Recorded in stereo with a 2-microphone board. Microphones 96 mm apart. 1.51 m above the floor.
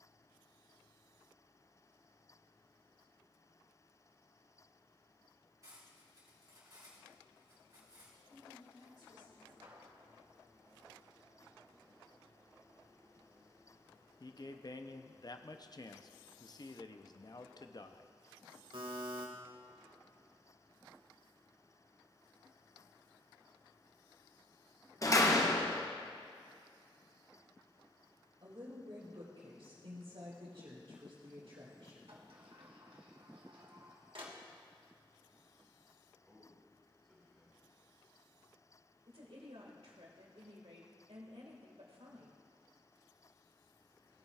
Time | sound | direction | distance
5.6 | cutlery clinking | 35° right (ahead or behind) | 3.5 m
8.3 | a woman speaking | 55° left (ahead or behind) | 3.5 m
9.6 | a gunshot | 65° right (ahead or behind) | 3 m
14.2 | a man speaking | 45° left (ahead or behind) | 0.5 m
18.7 | a buzzer | 70° right (ahead or behind) | 2.0 m
25.0 | a door slam | 35° left (ahead or behind) | 0.8 m
28.4 | a woman speaking | 65° right (ahead or behind) | 2.5 m
32.1 | a sliding door | 65° right (ahead or behind) | 1.3 m
36.2 | a man speaking | 5° left (ahead or behind) | 3.5 m
39.1 | a woman speaking | 85° right | 1.8 m